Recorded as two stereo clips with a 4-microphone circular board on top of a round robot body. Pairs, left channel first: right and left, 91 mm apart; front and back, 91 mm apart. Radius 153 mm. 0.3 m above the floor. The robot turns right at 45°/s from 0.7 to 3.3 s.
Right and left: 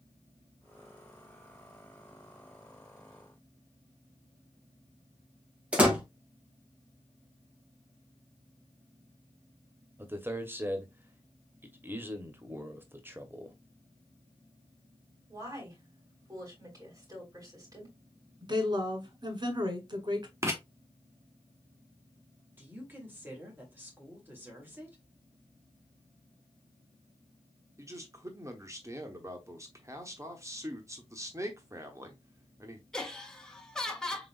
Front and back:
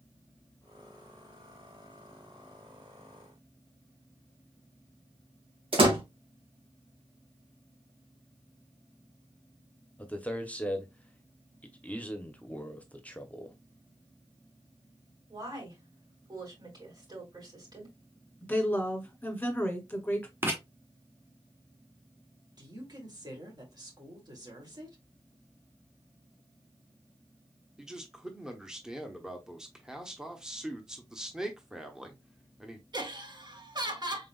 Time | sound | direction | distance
5.7 | a door slam | 165° left | 2 m
10.0 | a man speaking | 55° left | 1.1 m
15.3 | a woman speaking | 140° left | 3.5 m
18.4 | a woman speaking | 70° left | 1.8 m
20.4 | writing | 130° left | 1.7 m
22.6 | a woman speaking | 155° left | 2 m
27.8 | a man speaking | 100° left | 1.2 m
32.9 | laughter | 170° right | 1.5 m